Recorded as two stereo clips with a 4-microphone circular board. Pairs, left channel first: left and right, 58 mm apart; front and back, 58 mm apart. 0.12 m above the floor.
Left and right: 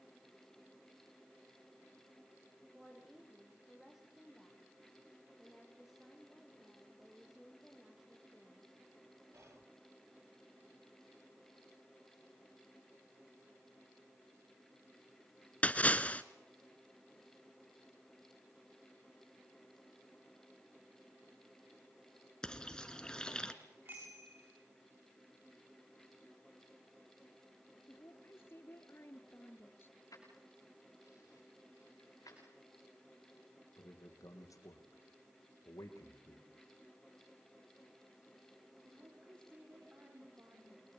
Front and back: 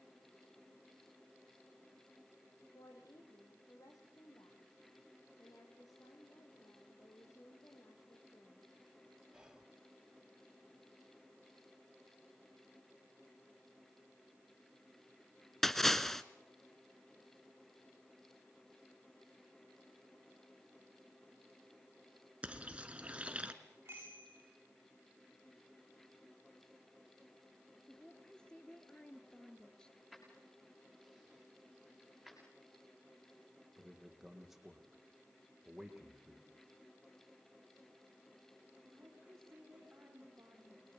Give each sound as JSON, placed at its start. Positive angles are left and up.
{"t": 2.7, "sound": "a woman speaking", "azimuth_deg": -5, "distance_m": 5.5}
{"t": 9.3, "sound": "whispering", "azimuth_deg": -110, "distance_m": 2.0}
{"t": 15.6, "sound": "a splash", "azimuth_deg": 80, "distance_m": 0.9}
{"t": 22.4, "sound": "frying", "azimuth_deg": 145, "distance_m": 1.5}
{"t": 23.9, "sound": "a bicycle bell", "azimuth_deg": -135, "distance_m": 8.0}
{"t": 27.9, "sound": "a woman speaking", "azimuth_deg": 70, "distance_m": 2.0}
{"t": 30.1, "sound": "keys jangling", "azimuth_deg": 85, "distance_m": 7.0}
{"t": 33.8, "sound": "a man speaking", "azimuth_deg": 95, "distance_m": 4.5}
{"t": 38.8, "sound": "a woman speaking", "azimuth_deg": -135, "distance_m": 8.5}